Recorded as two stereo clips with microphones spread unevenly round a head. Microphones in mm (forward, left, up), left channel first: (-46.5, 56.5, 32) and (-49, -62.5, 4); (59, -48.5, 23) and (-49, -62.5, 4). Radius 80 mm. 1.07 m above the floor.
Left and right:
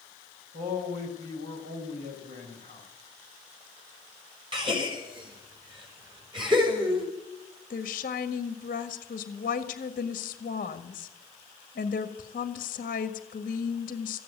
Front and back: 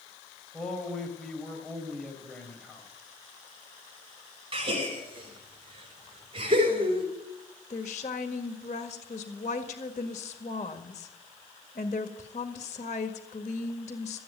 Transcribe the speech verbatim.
Oh, if we were only at Brandon House. Their shining breast was whiter than a swan's, and their plump sides gleamed and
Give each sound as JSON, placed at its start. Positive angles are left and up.
{"t": 0.5, "sound": "a man speaking", "azimuth_deg": -75, "distance_m": 4.5}
{"t": 4.5, "sound": "a gasp", "azimuth_deg": -135, "distance_m": 5.5}
{"t": 7.7, "sound": "a woman speaking", "azimuth_deg": 50, "distance_m": 1.7}